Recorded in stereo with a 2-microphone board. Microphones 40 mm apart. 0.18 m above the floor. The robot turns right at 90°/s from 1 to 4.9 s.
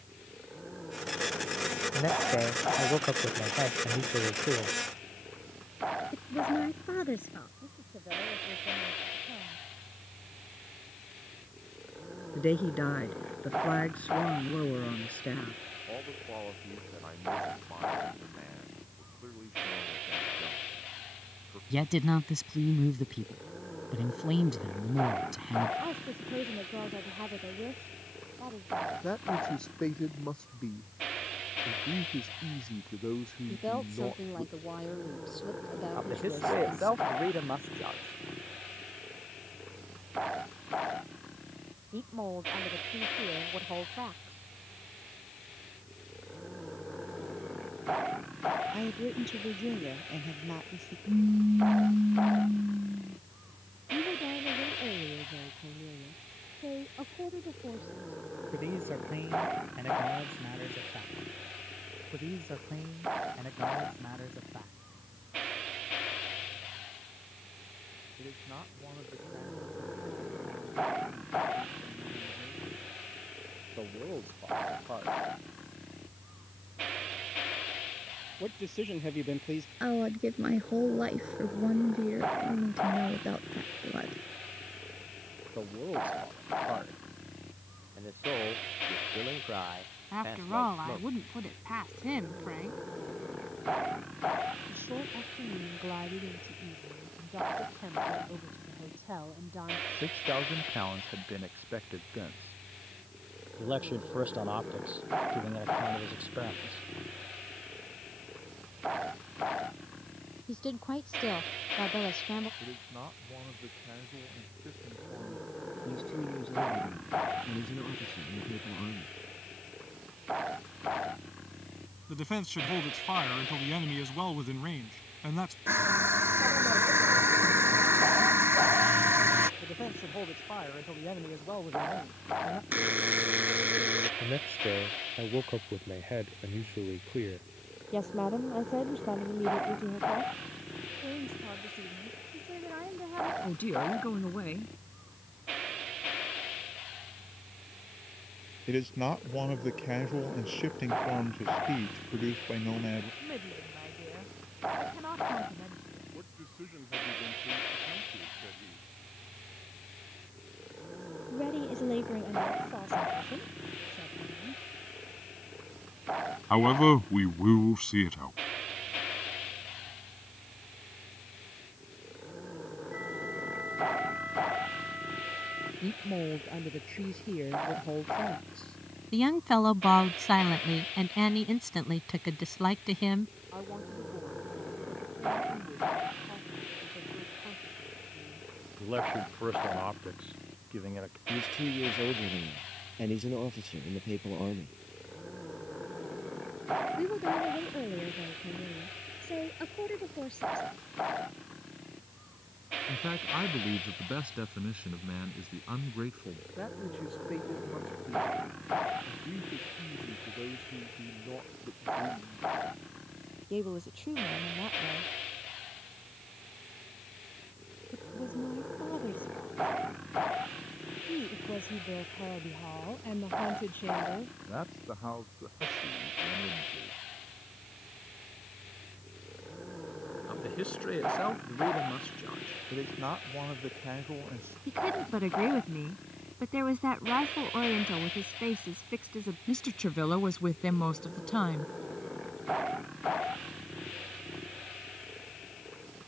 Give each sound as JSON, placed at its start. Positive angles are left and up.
{"t": 1.9, "sound": "a man speaking", "azimuth_deg": 85}
{"t": 6.1, "sound": "a woman speaking", "side_deg": 65}
{"t": 7.6, "sound": "a woman speaking", "side_deg": -80}
{"t": 12.3, "sound": "a woman speaking", "side_deg": 40}
{"t": 15.9, "sound": "a man speaking", "side_deg": -15}
{"t": 21.7, "sound": "a man speaking", "side_deg": -10}
{"t": 25.8, "sound": "a woman speaking", "side_deg": -75}
{"t": 29.0, "sound": "a man speaking", "side_deg": 20}
{"t": 33.5, "sound": "a woman speaking", "side_deg": 5}
{"t": 35.9, "sound": "a man speaking", "side_deg": -80}
{"t": 41.9, "sound": "a woman speaking", "side_deg": -60}
{"t": 48.7, "sound": "a woman speaking", "side_deg": 0}
{"t": 51.1, "sound": "a pop", "side_deg": -30}
{"t": 53.9, "sound": "a woman speaking", "side_deg": -45}
{"t": 58.5, "sound": "a man speaking", "side_deg": -70}
{"t": 62.1, "sound": "a man speaking", "side_deg": -60}
{"t": 68.2, "sound": "a man speaking", "side_deg": -80}
{"t": 73.8, "sound": "a man speaking", "side_deg": -65}
{"t": 78.4, "sound": "a man speaking", "side_deg": 0}
{"t": 79.8, "sound": "a woman speaking", "side_deg": -25}
{"t": 85.5, "sound": "a man speaking", "side_deg": -40}
{"t": 88.0, "sound": "a man speaking", "side_deg": -85}
{"t": 90.1, "sound": "a woman speaking", "side_deg": -30}
{"t": 94.7, "sound": "a woman speaking", "side_deg": -60}
{"t": 99.9, "sound": "a man speaking", "side_deg": -55}
{"t": 103.6, "sound": "a man speaking", "side_deg": -40}
{"t": 110.5, "sound": "a woman speaking", "side_deg": 20}
{"t": 112.6, "sound": "a man speaking", "side_deg": -60}
{"t": 115.8, "sound": "a man speaking", "side_deg": 20}
{"t": 122.1, "sound": "a man speaking", "side_deg": 0}
{"t": 125.7, "sound": "crushing", "side_deg": -80}
{"t": 129.6, "sound": "a man speaking", "side_deg": 80}
{"t": 132.7, "sound": "a buzzer", "side_deg": -50}
{"t": 134.2, "sound": "a man speaking", "side_deg": -65}
{"t": 137.9, "sound": "a woman speaking", "side_deg": 10}
{"t": 141.0, "sound": "a woman speaking", "side_deg": -75}
{"t": 143.4, "sound": "a man speaking", "side_deg": 45}
{"t": 148.7, "sound": "a man speaking", "side_deg": 0}
{"t": 153.2, "sound": "a woman speaking", "side_deg": -50}
{"t": 156.1, "sound": "a man speaking", "side_deg": -30}
{"t": 161.3, "sound": "a woman speaking", "side_deg": 15}
{"t": 166.5, "sound": "a man speaking", "side_deg": 15}
{"t": 172.9, "sound": "a flute", "side_deg": -35}
{"t": 175.8, "sound": "a woman speaking", "side_deg": 25}
{"t": 179.1, "sound": "a woman speaking", "side_deg": 5}
{"t": 183.5, "sound": "a woman speaking", "side_deg": -60}
{"t": 188.8, "sound": "a man speaking", "side_deg": -25}
{"t": 191.3, "sound": "a man speaking", "side_deg": -10}
{"t": 197.0, "sound": "a woman speaking", "side_deg": 25}
{"t": 202.9, "sound": "a man speaking", "side_deg": -30}
{"t": 206.6, "sound": "a man speaking", "side_deg": -10}
{"t": 213.5, "sound": "a woman speaking", "side_deg": -10}
{"t": 217.9, "sound": "a woman speaking", "side_deg": 55}
{"t": 224.5, "sound": "a man speaking", "side_deg": 0}
{"t": 230.3, "sound": "a man speaking", "side_deg": 25}
{"t": 232.7, "sound": "a man speaking", "side_deg": -80}
{"t": 234.7, "sound": "a woman speaking", "side_deg": -40}
{"t": 239.5, "sound": "a woman speaking", "side_deg": 20}